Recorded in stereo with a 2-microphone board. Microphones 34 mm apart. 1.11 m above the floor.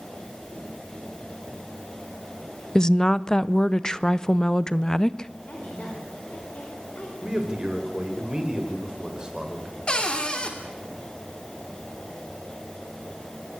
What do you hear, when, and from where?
2.8 s a woman speaking: 20° left (ahead or behind), 0.5 m
5.5 s a woman speaking: 45° left (ahead or behind), 4 m
7.2 s a man speaking: 20° right (ahead or behind), 3.5 m
9.9 s a cupboard door: 30° left (ahead or behind), 2.5 m